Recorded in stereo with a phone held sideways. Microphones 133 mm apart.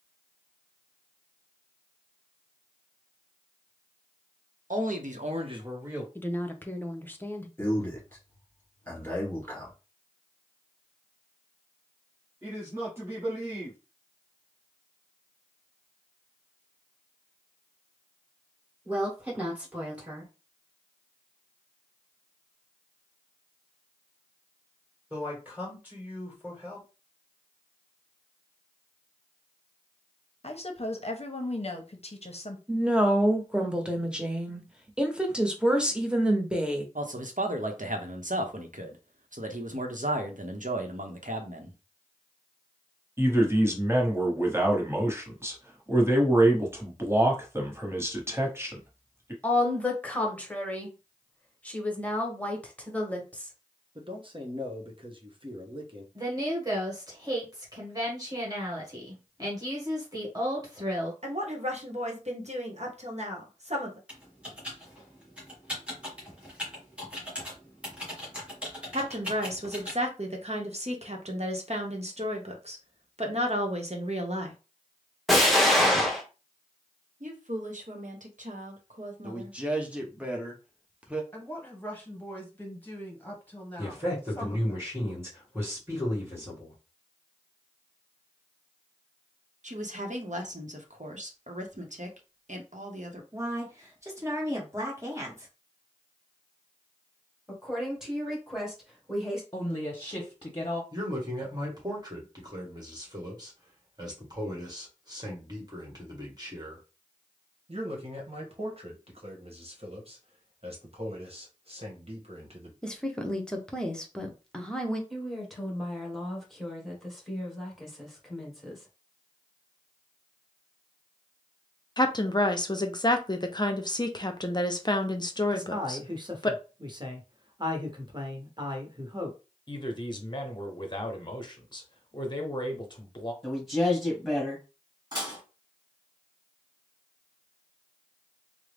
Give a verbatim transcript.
Only these oranges were real. You do not appear to understand. Build it, and I will come. It is not to be believed. Wealth had not spoiled her. So I come to you for help. I suppose everyone we know could teach us something. No, grumbled Imogen. Infant is worse even than babe. Also, his father liked to have him himself when he could, so that he was more desired than enjoyed among the cabmen. Either these men were without emotions, or they were able to block them from his detection. On the contrary, she was now white to the lips. But don't say no because you fear a licking. The new ghost hates conventionality and uses the old thrill. And what have Russian boys been doing up till now? Some of them. Captain Bryce was exactly the kind of sea captain that is found in storybooks, but not always in real life. You foolish romantic child, quoth Mother. We judged it better. And what have Russian boys been doing up till now? The effect of the new machines was speedily visible. She was having lessons, of course, arithmetic, and all the other... Why, just an army of black ants. According to your request, we haste... Only a shift to get off. You're looking at my portrait, declared Missus Phillips, as the poetess sank deeper into the big chair. You're looking at my portrait, declared Missus Phillips, as the poetess sank deeper into the... This frequently took place, but a high wind... Here we are told by our law of cure that the sphere of Lachesis commences. Captain Bryce was exactly the kind of sea captain that is found in storybooks. I who suffer, but... we say. I who complain, I who hope. Either these men were without emotions, or they were able to block... We judged it better.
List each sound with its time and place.
4.7 s a man speaking: 80° right, 0.8 m; by 6.0 s 10° right (ahead or behind), 0.9 m
6.2 s a woman speaking: 15° left (ahead or behind), 0.6 m
7.6 s a man speaking: 15° left (ahead or behind), 2 m
12.4 s a man speaking: 20° right (ahead or behind), 1.2 m
18.9 s a woman speaking: 10° right (ahead or behind), 2 m
25.1 s a man speaking: 15° right (ahead or behind), 2 m
30.4 s a woman speaking: 50° left (ahead or behind), 0.7 m
32.7 s a woman speaking: 5° right (ahead or behind), 0.8 m
37.0 s a man speaking: 75° right (ahead or behind), 0.7 m
43.2 s a man speaking: 20° right (ahead or behind), 1.0 m
49.4 s a woman speaking: 10° left (ahead or behind), 0.9 m
54.0 s a man speaking: 40° right (ahead or behind), 0.9 m
56.1 s a woman speaking: 30° right (ahead or behind), 1.6 m
61.2 s a woman speaking: 55° right (ahead or behind), 1.1 m
64.1 s typing on a keyboard: 10° right (ahead or behind), 1.5 m
68.9 s a woman speaking: 55° right (ahead or behind), 0.9 m
75.3 s an explosion: centre (ahead or behind), 0.9 m
77.2 s a woman speaking: 70° right (ahead or behind), 0.9 m
79.2 s a man speaking: 10° right (ahead or behind), 0.8 m
81.3 s a woman speaking: 15° left (ahead or behind), 1.4 m
83.8 s a man speaking: 20° right (ahead or behind), 1.9 m
89.6 s a woman speaking: 65° right (ahead or behind), 0.8 m
93.3 s a woman speaking: 20° right (ahead or behind), 1.3 m
97.5 s a woman speaking: 5° right (ahead or behind), 1.7 m
99.5 s a woman speaking: 35° left (ahead or behind), 0.9 m
100.9 s a man speaking: 30° right (ahead or behind), 1.4 m
107.7 s a man speaking: 50° right (ahead or behind), 1.2 m
112.8 s a woman speaking: 5° left (ahead or behind), 0.8 m
115.1 s a woman speaking: centre (ahead or behind), 1.5 m
122.0 s a woman speaking: 35° left (ahead or behind), 0.5 m
125.5 s a man speaking: 35° right (ahead or behind), 0.8 m
129.7 s a man speaking: 35° left (ahead or behind), 0.7 m
133.4 s a man speaking: centre (ahead or behind), 2.5 m
135.1 s dishes clattering: 30° right (ahead or behind), 1.9 m